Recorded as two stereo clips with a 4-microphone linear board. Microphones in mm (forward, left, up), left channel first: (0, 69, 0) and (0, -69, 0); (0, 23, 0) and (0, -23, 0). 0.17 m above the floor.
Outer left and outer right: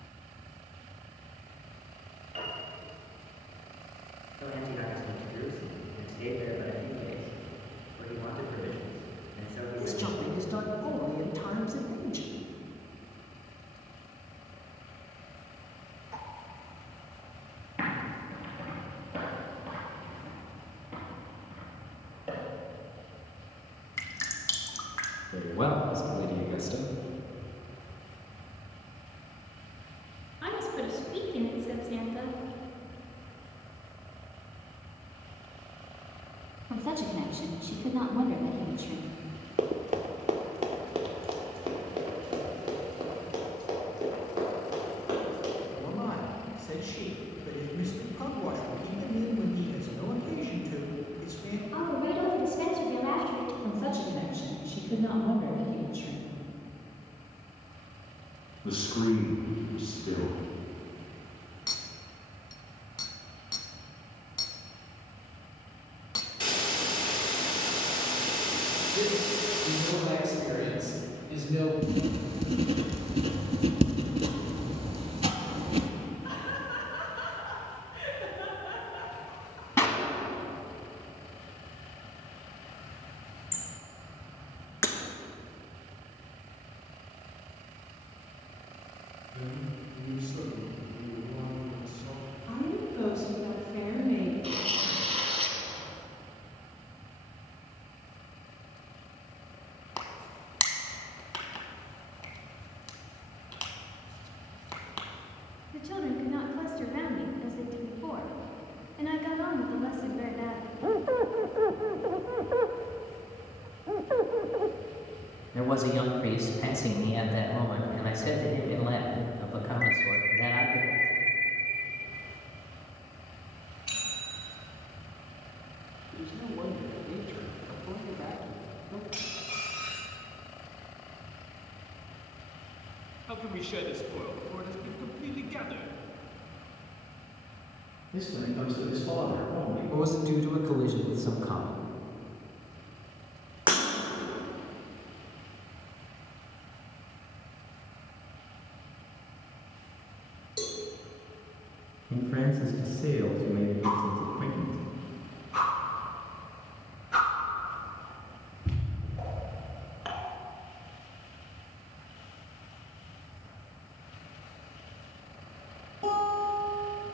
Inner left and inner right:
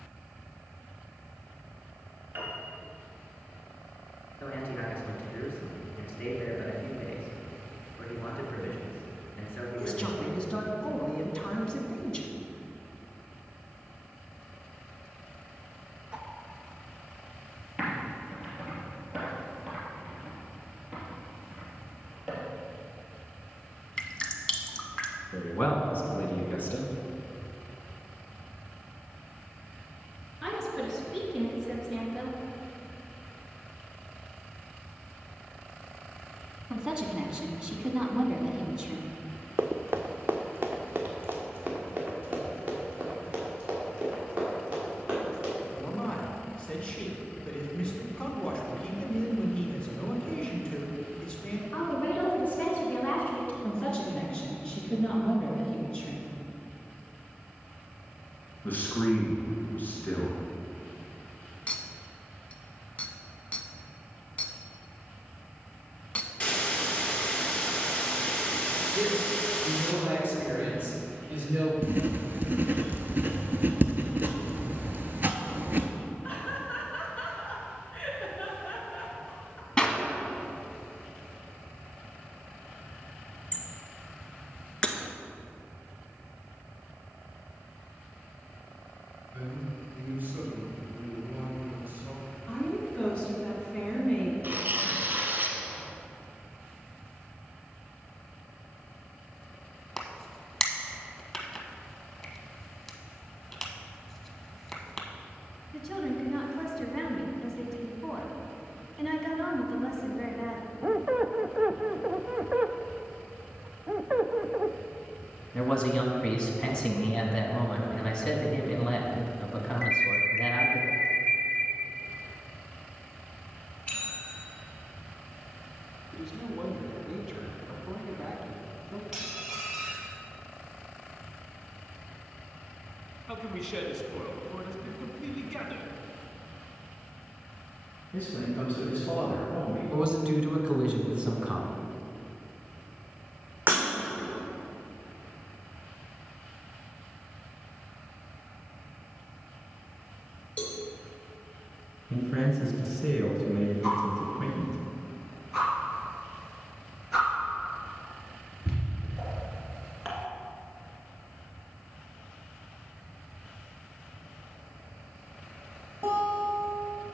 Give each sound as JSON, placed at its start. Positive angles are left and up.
{"t": 2.4, "sound": "a piano", "side_deg": -45, "distance_m": 2.5}
{"t": 4.4, "sound": "a man speaking", "side_deg": 50, "distance_m": 2.0}
{"t": 9.8, "sound": "a man speaking", "side_deg": 20, "distance_m": 1.3}
{"t": 16.1, "sound": "a whoosh", "side_deg": -25, "distance_m": 0.6}
{"t": 17.8, "sound": "typing on a keyboard", "side_deg": -10, "distance_m": 3.0}
{"t": 24.0, "sound": "dripping", "side_deg": 20, "distance_m": 1.0}
{"t": 25.3, "sound": "a man speaking", "side_deg": 45, "distance_m": 1.6}
{"t": 30.4, "sound": "a woman speaking", "side_deg": -5, "distance_m": 2.5}
{"t": 36.7, "sound": "a woman speaking", "side_deg": -20, "distance_m": 1.2}
{"t": 39.6, "sound": "running footsteps", "side_deg": -80, "distance_m": 0.7}
{"t": 45.7, "sound": "a man speaking", "side_deg": 25, "distance_m": 1.7}
{"t": 51.7, "sound": "a woman speaking", "side_deg": 40, "distance_m": 2.5}
{"t": 53.6, "sound": "a woman speaking", "side_deg": 20, "distance_m": 2.5}
{"t": 58.6, "sound": "a man speaking", "side_deg": 45, "distance_m": 1.9}
{"t": 61.7, "sound": "a clink", "side_deg": 35, "distance_m": 0.7}
{"t": 66.4, "sound": "a hiss", "side_deg": 35, "distance_m": 1.6}
{"t": 68.9, "sound": "a man speaking", "side_deg": -30, "distance_m": 3.5}
{"t": 71.8, "sound": "writing", "side_deg": -50, "distance_m": 0.7}
{"t": 76.2, "sound": "laughter", "side_deg": 35, "distance_m": 2.5}
{"t": 79.8, "sound": "a clap", "side_deg": 20, "distance_m": 1.0}
{"t": 83.5, "sound": "hammering", "side_deg": 25, "distance_m": 1.5}
{"t": 84.8, "sound": "breaking glass", "side_deg": 20, "distance_m": 0.8}
{"t": 89.3, "sound": "a man speaking", "side_deg": -40, "distance_m": 2.5}
{"t": 92.5, "sound": "a woman speaking", "side_deg": 25, "distance_m": 2.0}
{"t": 94.4, "sound": "tearing paper", "side_deg": -50, "distance_m": 1.3}
{"t": 100.0, "sound": "a crack", "side_deg": 15, "distance_m": 1.1}
{"t": 105.7, "sound": "a woman speaking", "side_deg": 5, "distance_m": 1.5}
{"t": 110.8, "sound": "a squeak", "side_deg": -25, "distance_m": 0.5}
{"t": 115.5, "sound": "a man speaking", "side_deg": 20, "distance_m": 1.0}
{"t": 119.8, "sound": "an alarm", "side_deg": 25, "distance_m": 2.0}
{"t": 123.9, "sound": "a bell", "side_deg": 35, "distance_m": 1.9}
{"t": 126.1, "sound": "a man speaking", "side_deg": -15, "distance_m": 1.0}
{"t": 129.1, "sound": "dishes clattering", "side_deg": -10, "distance_m": 3.0}
{"t": 133.3, "sound": "a man speaking", "side_deg": 5, "distance_m": 1.2}
{"t": 138.1, "sound": "a man speaking", "side_deg": 35, "distance_m": 2.5}
{"t": 139.9, "sound": "a man speaking", "side_deg": -25, "distance_m": 1.2}
{"t": 143.7, "sound": "breaking glass", "side_deg": -40, "distance_m": 3.0}
{"t": 150.6, "sound": "a cowbell", "side_deg": 35, "distance_m": 2.0}
{"t": 152.1, "sound": "a man speaking", "side_deg": 10, "distance_m": 1.4}
{"t": 153.8, "sound": "a whoosh", "side_deg": -5, "distance_m": 3.0}
{"t": 160.1, "sound": "dishes clattering", "side_deg": 0, "distance_m": 1.4}
{"t": 166.0, "sound": "a guitar", "side_deg": -60, "distance_m": 1.7}